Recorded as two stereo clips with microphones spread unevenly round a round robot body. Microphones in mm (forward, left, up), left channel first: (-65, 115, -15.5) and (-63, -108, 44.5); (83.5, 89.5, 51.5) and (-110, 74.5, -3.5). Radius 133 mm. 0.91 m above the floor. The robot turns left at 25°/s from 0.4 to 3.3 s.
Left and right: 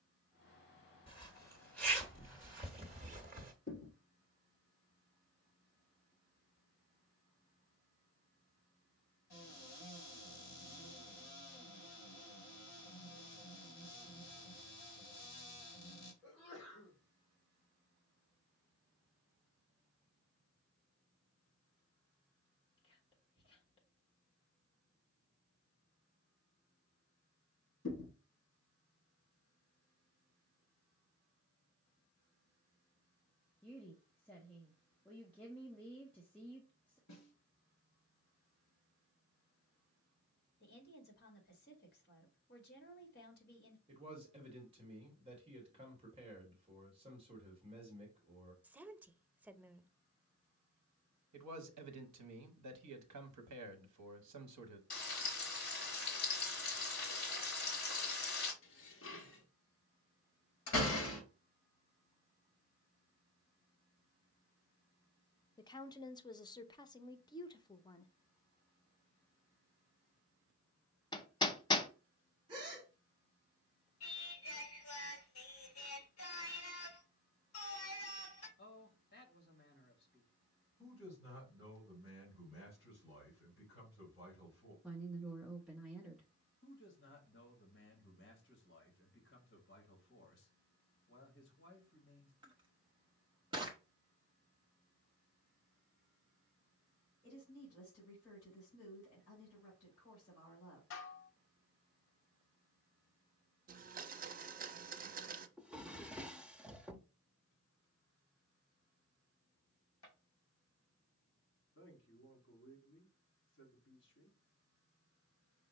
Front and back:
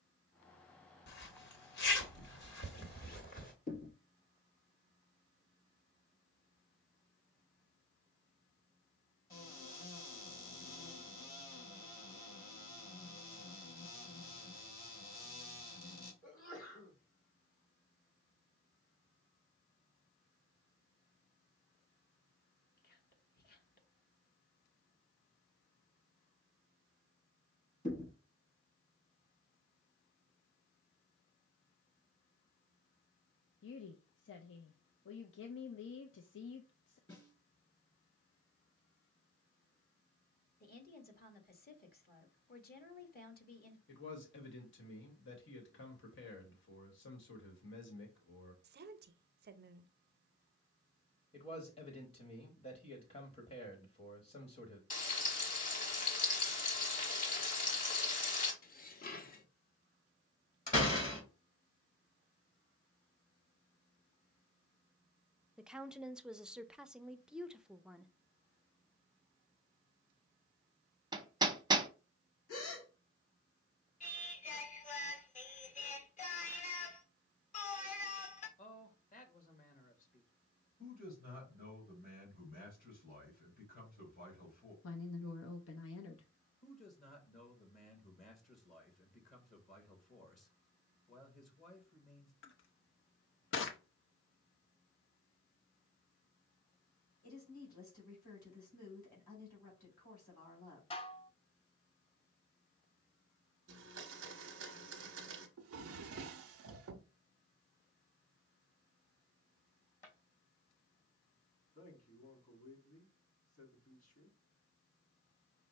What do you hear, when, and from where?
1.1 s a zipper: 15° left, 1.0 m; by 3.5 s 40° right, 1.0 m
3.7 s a thud: 25° left, 1.7 m
9.3 s a cupboard door: 45° left, 3 m
16.2 s a sneeze: 50° left, 3 m
22.8 s whispering: 40° left, 1.3 m
27.8 s a thud: 50° left, 4 m
33.6 s a woman speaking: 20° left, 0.6 m
37.1 s a snare drum: 65° left, 2 m
40.6 s a woman speaking: 45° left, 1.5 m
43.9 s a man speaking: 15° right, 1.2 m
48.6 s a woman speaking: straight behind, 0.6 m
51.3 s a man speaking: 65° right, 1.0 m
54.9 s frying: 35° left, 1.4 m
58.6 s dishes clattering: 45° left, 0.8 m
60.7 s a door slam: 55° left, 3.5 m
65.6 s a woman speaking: 120° left, 0.5 m
71.1 s hammering: 140° left, 0.8 m
72.5 s a gasp: 10° right, 1.2 m
74.0 s singing: 50° left, 1.2 m
78.6 s a man speaking: 55° left, 1.4 m
80.8 s a man speaking: 45° left, 3.5 m
84.8 s a woman speaking: 5° left, 0.7 m
86.6 s a man speaking: 55° left, 1.3 m
92.4 s crushing: 10° right, 0.7 m
97.2 s a woman speaking: 50° left, 3 m
100.9 s dishes clattering: 70° left, 0.5 m
103.7 s a blender: 140° right, 0.6 m
105.6 s a drawer: 170° right, 0.5 m
110.0 s footsteps: 45° left, 3 m
111.8 s a man speaking: 55° left, 2.5 m